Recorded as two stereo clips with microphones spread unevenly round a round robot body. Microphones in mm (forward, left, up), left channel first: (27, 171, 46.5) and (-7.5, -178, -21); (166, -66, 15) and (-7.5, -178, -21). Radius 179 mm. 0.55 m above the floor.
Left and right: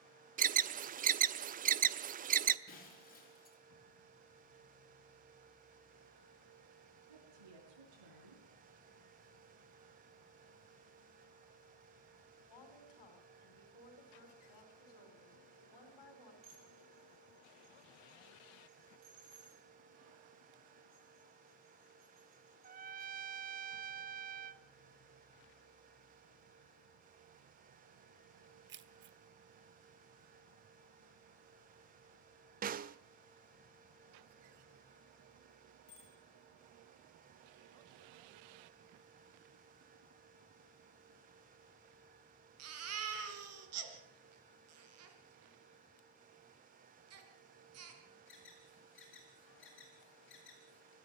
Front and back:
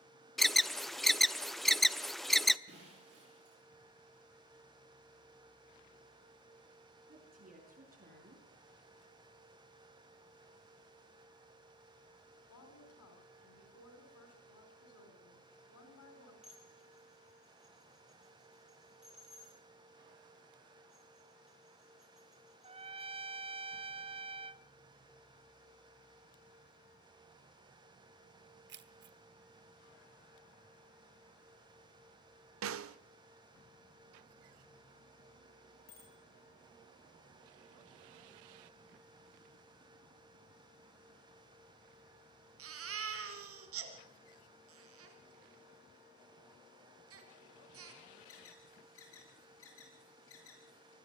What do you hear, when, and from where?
0.4 s an alarm: 70° right, 0.6 m
2.7 s breaking glass: 150° left, 5 m
7.1 s a woman speaking: 105° right, 9.5 m
12.5 s a woman speaking: 60° left, 4.5 m
16.4 s dishes clattering: 90° right, 9.5 m
22.6 s a trumpet: 125° right, 0.7 m
28.7 s keys jangling: 145° right, 1.1 m
32.6 s a snare drum: 160° right, 0.6 m
35.9 s a bicycle bell: 20° left, 7.5 m
42.6 s a baby crying: 145° right, 2.5 m
48.3 s an alarm: 25° left, 8 m